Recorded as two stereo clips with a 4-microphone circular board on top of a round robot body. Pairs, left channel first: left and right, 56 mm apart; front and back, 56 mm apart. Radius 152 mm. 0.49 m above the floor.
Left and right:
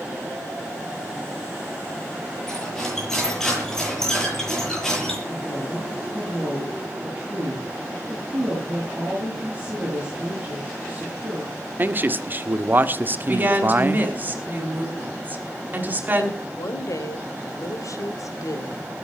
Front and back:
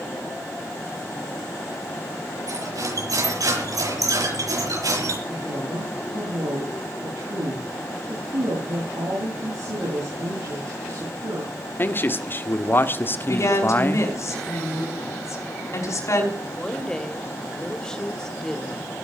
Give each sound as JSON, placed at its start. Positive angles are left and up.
{"t": 2.5, "sound": "cutlery clinking", "azimuth_deg": 170, "distance_m": 8.5}
{"t": 5.3, "sound": "a woman speaking", "azimuth_deg": -155, "distance_m": 8.0}
{"t": 11.8, "sound": "a man speaking", "azimuth_deg": -40, "distance_m": 1.8}
{"t": 13.3, "sound": "a woman speaking", "azimuth_deg": -30, "distance_m": 6.5}
{"t": 16.4, "sound": "a woman speaking", "azimuth_deg": 80, "distance_m": 3.0}